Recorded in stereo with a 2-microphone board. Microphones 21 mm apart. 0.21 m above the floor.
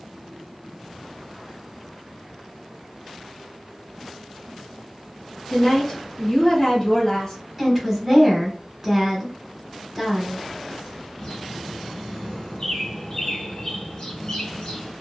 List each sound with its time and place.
5.5 s a woman speaking: 10° left (ahead or behind), 1.5 m
7.6 s a woman speaking: 15° right (ahead or behind), 1.1 m
11.2 s a bird: 30° left (ahead or behind), 1.3 m